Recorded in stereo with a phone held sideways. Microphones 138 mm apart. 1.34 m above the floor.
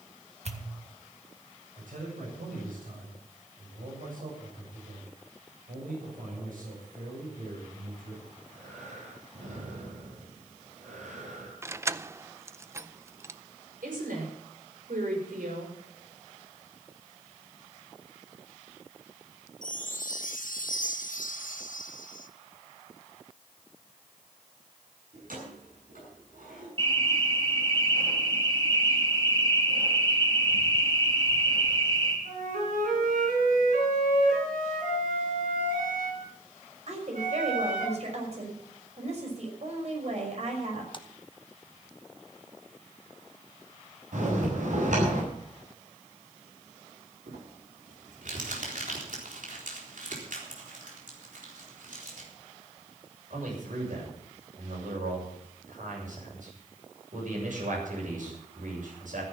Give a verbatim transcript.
I tell it quite plainly this time, and roll myself uncomfortably, only to find myself fairly buried in the drift. Isn't it? Queried Theo. And this is the only way I have. Only three then, in the literal time sense, will the initial activities reach and set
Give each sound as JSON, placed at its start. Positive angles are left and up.
{"t": 0.5, "sound": "a pop", "side_deg": -55, "distance_m": 1.4}
{"t": 1.8, "sound": "a man speaking", "side_deg": -80, "distance_m": 7.0}
{"t": 8.3, "sound": "breathing", "side_deg": -65, "distance_m": 6.0}
{"t": 11.6, "sound": "keys jangling", "side_deg": -20, "distance_m": 0.5}
{"t": 13.8, "sound": "a woman speaking", "side_deg": -80, "distance_m": 5.5}
{"t": 19.6, "sound": "a chime", "side_deg": 75, "distance_m": 0.9}
{"t": 25.1, "sound": "keys jangling", "side_deg": -80, "distance_m": 8.5}
{"t": 26.8, "sound": "an alarm", "side_deg": -35, "distance_m": 4.0}
{"t": 32.2, "sound": "a flute", "side_deg": -85, "distance_m": 7.5}
{"t": 36.9, "sound": "a woman speaking", "side_deg": -55, "distance_m": 5.5}
{"t": 40.9, "sound": "a splash", "side_deg": 35, "distance_m": 1.0}
{"t": 44.1, "sound": "a bell", "side_deg": -65, "distance_m": 7.5}
{"t": 47.3, "sound": "crumpling", "side_deg": -70, "distance_m": 4.0}
{"t": 53.3, "sound": "a man speaking", "side_deg": -70, "distance_m": 7.5}